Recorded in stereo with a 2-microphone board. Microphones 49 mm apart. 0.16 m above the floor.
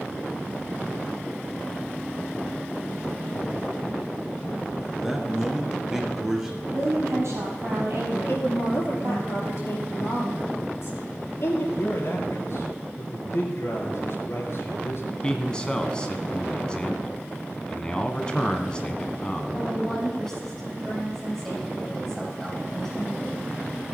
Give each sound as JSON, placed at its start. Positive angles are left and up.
{"t": 4.8, "sound": "a man speaking", "side_deg": -5, "distance_m": 1.6}
{"t": 6.7, "sound": "a woman speaking", "side_deg": -65, "distance_m": 3.5}
{"t": 8.3, "sound": "a woman speaking", "side_deg": 65, "distance_m": 3.5}
{"t": 11.8, "sound": "a man speaking", "side_deg": 60, "distance_m": 3.0}
{"t": 15.2, "sound": "a man speaking", "side_deg": 20, "distance_m": 1.1}
{"t": 19.5, "sound": "a woman speaking", "side_deg": 10, "distance_m": 7.0}